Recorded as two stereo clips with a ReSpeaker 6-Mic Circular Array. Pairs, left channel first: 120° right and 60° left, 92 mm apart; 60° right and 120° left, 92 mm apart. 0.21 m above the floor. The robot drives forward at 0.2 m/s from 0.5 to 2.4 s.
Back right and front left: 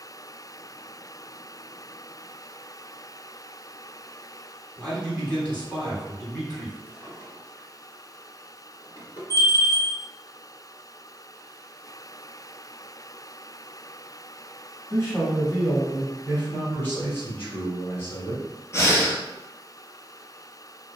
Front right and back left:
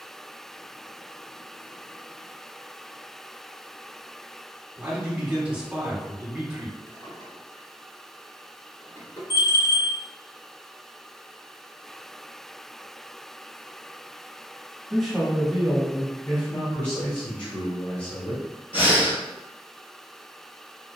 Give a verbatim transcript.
Why did you begin to spy for Dmitri? Who shall reveal, if not precisely true when I said it?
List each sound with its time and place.
4.8 s a man speaking: 175° right, 1.7 m
6.9 s a drawer: 100° right, 1.6 m
9.3 s a bell: 75° right, 0.6 m
14.9 s a man speaking: 145° right, 1.1 m
16.2 s a man speaking: 105° right, 1.0 m
18.7 s breathing: 65° right, 0.9 m